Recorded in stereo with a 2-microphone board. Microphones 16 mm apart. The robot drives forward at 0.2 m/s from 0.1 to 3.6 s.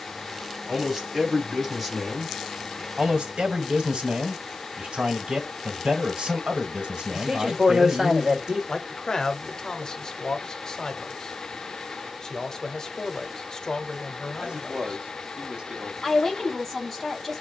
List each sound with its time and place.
0.7 s a man speaking: 15° right (ahead or behind), 2 m; by 2.9 s 10° right (ahead or behind), 2.5 m
3.0 s a man speaking: 70° right (ahead or behind), 1.3 m; by 8.1 s 75° right (ahead or behind), 1.3 m
7.1 s a man speaking: 25° right (ahead or behind), 1.9 m
8.7 s a man speaking: 40° left (ahead or behind), 0.6 m
14.4 s a man speaking: 80° right, 1.0 m
16.0 s a woman speaking: 15° left (ahead or behind), 3.5 m